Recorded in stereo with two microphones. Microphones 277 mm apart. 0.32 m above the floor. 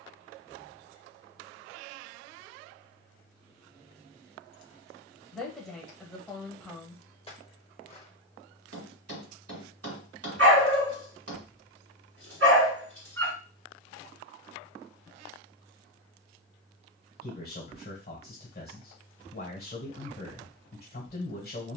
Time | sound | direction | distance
5.3 | a woman speaking | centre (ahead or behind) | 1.2 m
7.3 | a clink | 20° left (ahead or behind) | 0.9 m
8.7 | a thud | 60° right (ahead or behind) | 1.3 m
10.4 | a dog barking | 50° right (ahead or behind) | 1.1 m
17.2 | a man speaking | 35° left (ahead or behind) | 1.8 m